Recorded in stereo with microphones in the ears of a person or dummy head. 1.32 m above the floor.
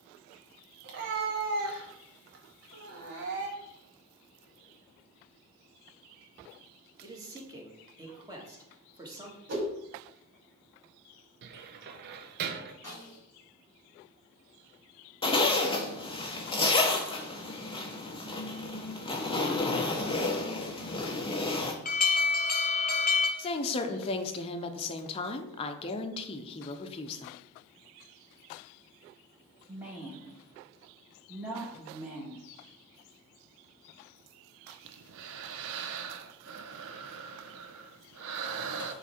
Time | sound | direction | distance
0.8 | a cat meowing | 60° right (ahead or behind) | 1.0 m
7.0 | a man speaking | 20° right (ahead or behind) | 1.5 m
9.5 | a whoosh | 50° right (ahead or behind) | 2 m
11.4 | a cupboard door | 55° right (ahead or behind) | 0.7 m
12.8 | a snare drum | 15° left (ahead or behind) | 3.5 m
15.2 | a zipper | 25° left (ahead or behind) | 0.8 m
21.9 | an alarm | 40° left (ahead or behind) | 0.8 m
23.4 | a woman speaking | 25° left (ahead or behind) | 0.7 m
29.7 | a woman speaking | 10° right (ahead or behind) | 1.2 m
34.8 | breathing | 70° right (ahead or behind) | 0.7 m